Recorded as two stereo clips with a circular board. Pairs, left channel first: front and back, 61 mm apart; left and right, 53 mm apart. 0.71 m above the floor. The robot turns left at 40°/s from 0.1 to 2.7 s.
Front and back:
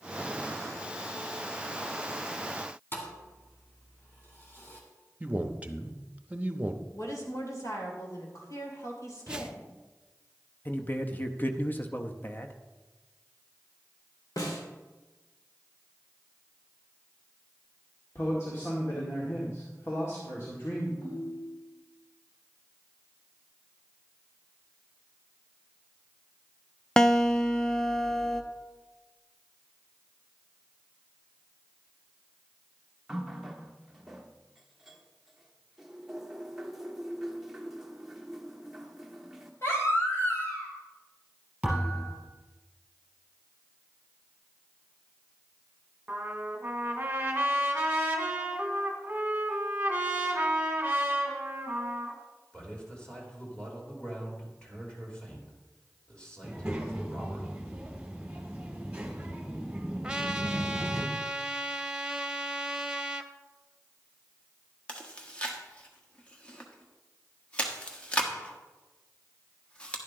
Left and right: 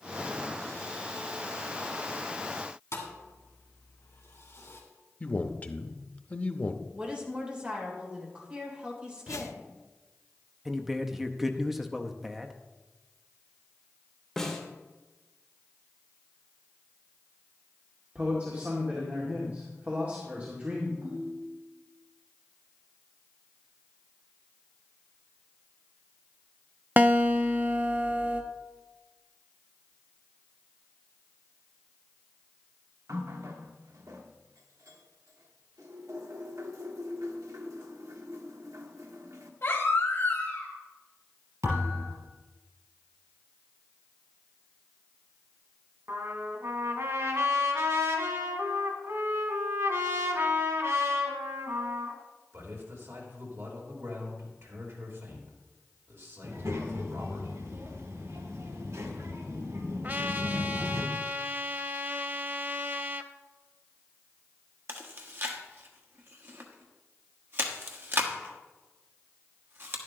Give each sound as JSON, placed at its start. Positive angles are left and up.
{"t": 2.9, "sound": "a thud", "azimuth_deg": 55, "distance_m": 2.5}
{"t": 5.2, "sound": "a man speaking", "azimuth_deg": 130, "distance_m": 0.7}
{"t": 6.9, "sound": "a woman speaking", "azimuth_deg": -25, "distance_m": 2.5}
{"t": 9.3, "sound": "a whoosh", "azimuth_deg": 105, "distance_m": 0.5}
{"t": 10.7, "sound": "a man speaking", "azimuth_deg": -15, "distance_m": 0.6}
{"t": 14.4, "sound": "a snare drum", "azimuth_deg": 5, "distance_m": 1.9}
{"t": 18.1, "sound": "a man speaking", "azimuth_deg": -35, "distance_m": 1.9}
{"t": 21.0, "sound": "a ringtone", "azimuth_deg": -55, "distance_m": 3.5}
{"t": 27.0, "sound": "a guitar", "azimuth_deg": -70, "distance_m": 0.7}
{"t": 33.1, "sound": "a running tap", "azimuth_deg": -95, "distance_m": 1.0}
{"t": 39.6, "sound": "a baby crying", "azimuth_deg": 45, "distance_m": 2.5}
{"t": 41.6, "sound": "a thud", "azimuth_deg": -105, "distance_m": 3.5}
{"t": 46.1, "sound": "a trumpet", "azimuth_deg": -115, "distance_m": 1.5}
{"t": 52.5, "sound": "a man speaking", "azimuth_deg": -70, "distance_m": 3.0}
{"t": 56.4, "sound": "a child speaking", "azimuth_deg": -105, "distance_m": 2.5}
{"t": 60.0, "sound": "a trumpet", "azimuth_deg": -115, "distance_m": 0.5}
{"t": 64.9, "sound": "chewing", "azimuth_deg": -65, "distance_m": 1.3}